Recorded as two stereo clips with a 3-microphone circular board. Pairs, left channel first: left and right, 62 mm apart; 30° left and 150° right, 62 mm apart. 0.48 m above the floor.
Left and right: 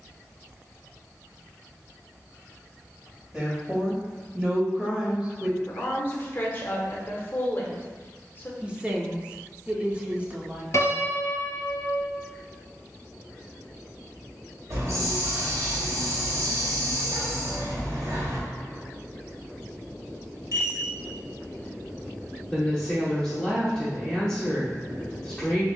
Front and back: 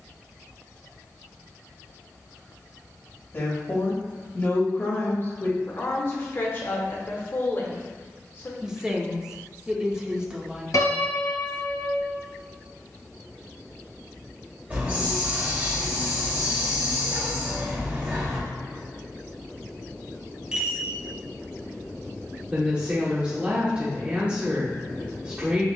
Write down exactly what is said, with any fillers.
Therefore, no crimes which. Her arms are stretched out at their full length. So he sings. It is his delight. Then the sailors laughed and answered, straight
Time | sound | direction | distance
3.3 | a woman speaking | 15° right | 1.8 m
5.7 | a woman speaking | 60° left | 1.0 m
8.6 | a woman speaking | 95° right | 0.7 m
10.7 | a piano | 50° left | 1.5 m
14.7 | a hiss | 90° right | 2.0 m
20.5 | a chime | 75° right | 1.1 m
22.5 | a woman speaking | 160° left | 1.1 m